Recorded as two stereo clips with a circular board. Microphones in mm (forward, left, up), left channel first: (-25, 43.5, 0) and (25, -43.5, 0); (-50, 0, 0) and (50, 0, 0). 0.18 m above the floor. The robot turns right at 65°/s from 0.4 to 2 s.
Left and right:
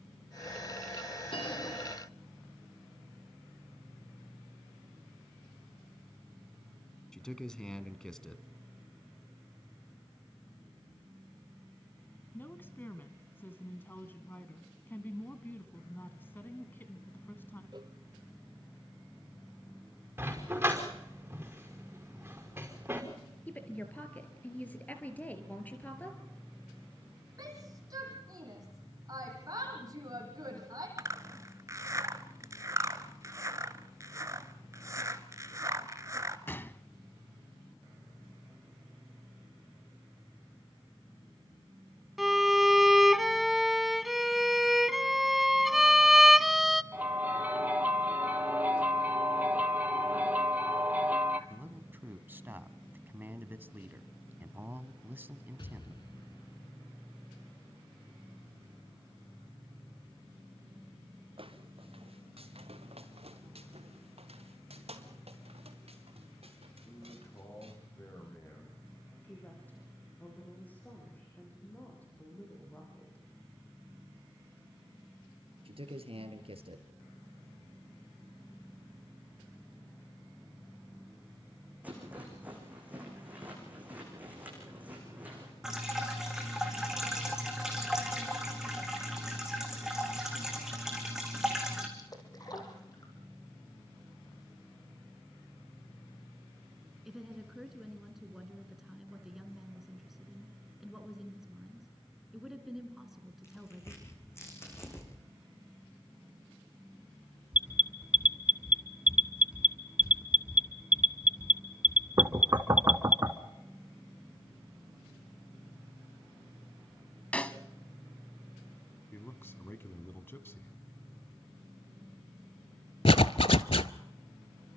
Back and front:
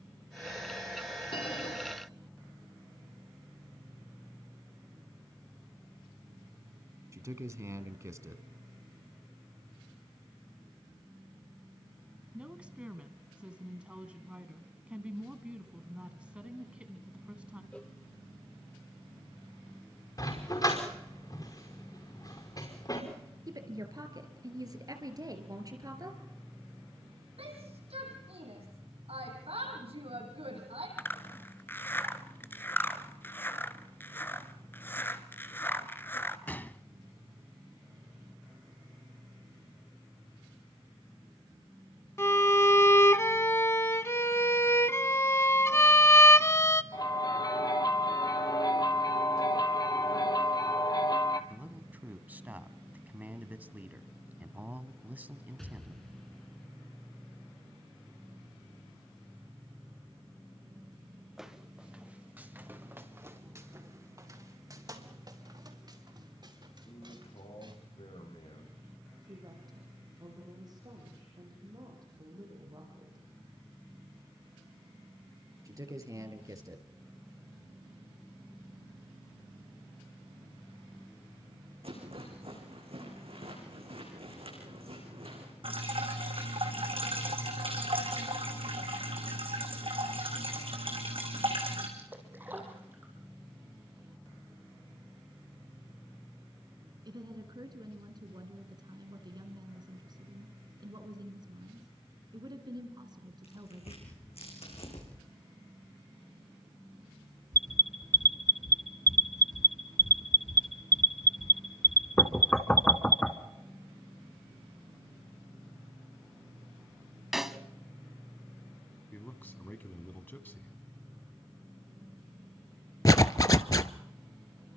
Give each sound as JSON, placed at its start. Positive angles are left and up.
{"t": 1.3, "sound": "a bell", "azimuth_deg": 150, "distance_m": 5.5}
{"t": 7.1, "sound": "a man speaking", "azimuth_deg": 40, "distance_m": 1.3}
{"t": 12.3, "sound": "a woman speaking", "azimuth_deg": 70, "distance_m": 1.5}
{"t": 17.7, "sound": "a cowbell", "azimuth_deg": -105, "distance_m": 2.0}
{"t": 20.2, "sound": "a dog barking", "azimuth_deg": -130, "distance_m": 5.5}
{"t": 23.5, "sound": "a woman speaking", "azimuth_deg": 50, "distance_m": 3.5}
{"t": 27.4, "sound": "a shout", "azimuth_deg": -5, "distance_m": 7.5}
{"t": 31.0, "sound": "a zipper", "azimuth_deg": -115, "distance_m": 1.2}
{"t": 36.5, "sound": "a gunshot", "azimuth_deg": 145, "distance_m": 0.6}
{"t": 42.2, "sound": "a violin", "azimuth_deg": -145, "distance_m": 0.5}
{"t": 46.9, "sound": "a bell", "azimuth_deg": -130, "distance_m": 1.6}
{"t": 51.5, "sound": "a man speaking", "azimuth_deg": -40, "distance_m": 1.1}
{"t": 55.6, "sound": "an explosion", "azimuth_deg": 95, "distance_m": 0.8}
{"t": 61.4, "sound": "footsteps", "azimuth_deg": -85, "distance_m": 3.0}
{"t": 66.8, "sound": "a man speaking", "azimuth_deg": 175, "distance_m": 9.0}
{"t": 69.2, "sound": "a woman speaking", "azimuth_deg": 50, "distance_m": 6.5}
{"t": 75.7, "sound": "a man speaking", "azimuth_deg": -50, "distance_m": 3.0}
{"t": 81.8, "sound": "a rattle", "azimuth_deg": 15, "distance_m": 9.0}
{"t": 85.6, "sound": "dripping", "azimuth_deg": 25, "distance_m": 3.5}
{"t": 92.0, "sound": "a splash", "azimuth_deg": 70, "distance_m": 4.5}
{"t": 97.0, "sound": "a woman speaking", "azimuth_deg": 25, "distance_m": 2.5}
{"t": 103.4, "sound": "tearing paper", "azimuth_deg": -175, "distance_m": 7.5}
{"t": 107.5, "sound": "an alarm", "azimuth_deg": 10, "distance_m": 1.3}
{"t": 112.2, "sound": "knocking", "azimuth_deg": -105, "distance_m": 1.2}
{"t": 117.3, "sound": "a snare drum", "azimuth_deg": 80, "distance_m": 1.1}
{"t": 119.1, "sound": "a man speaking", "azimuth_deg": 140, "distance_m": 1.1}
{"t": 123.0, "sound": "a zipper", "azimuth_deg": 130, "distance_m": 0.6}